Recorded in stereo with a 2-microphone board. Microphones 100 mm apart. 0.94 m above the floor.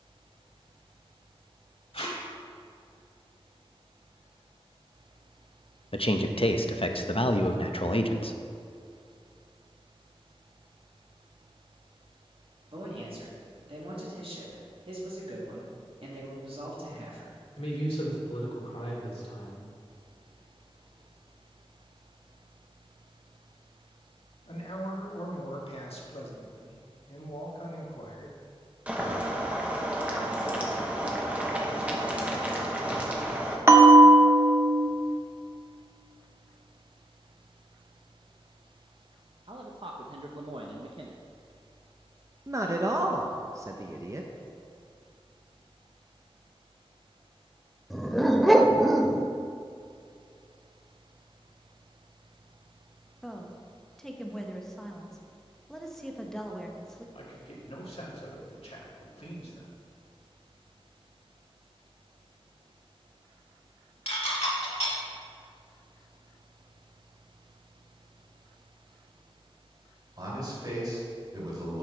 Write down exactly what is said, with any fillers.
A change of taste affects the value of natural agents. Owen answered, and wanted his ship. His was a good one, and they resolved to have her. He made use of the political cry of his time. An hour or more passed pleasantly, and Walcott inquired, I'll have a talk with Hendrik Lemoyne and McKinnon. Not at all, said the idiot. Oh, take him where there is silence. Let us see if a Delaware can sleep. I can get no sense out of the chap who cleans them. On his face, there was a look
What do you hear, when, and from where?
1.9 s tape being pulled: 70° left (ahead or behind), 1.7 m
5.9 s a man speaking: 65° left (ahead or behind), 0.6 m
12.7 s a man speaking: 65° right (ahead or behind), 2 m
17.6 s a man speaking: 85° left, 2.5 m
24.5 s a man speaking: 75° left (ahead or behind), 1.6 m
28.9 s boiling: 15° right (ahead or behind), 1.1 m
33.7 s a bell: 25° right (ahead or behind), 0.8 m
39.5 s a man speaking: 60° right (ahead or behind), 0.6 m
42.5 s a man speaking: 30° right (ahead or behind), 0.5 m
47.9 s a dog barking: centre (ahead or behind), 0.6 m
53.2 s a woman speaking: 5° left (ahead or behind), 1.0 m
57.1 s a man speaking: 75° left (ahead or behind), 1.9 m
64.1 s dishes clattering: 80° left, 1.7 m
70.2 s a man speaking: 45° right (ahead or behind), 3 m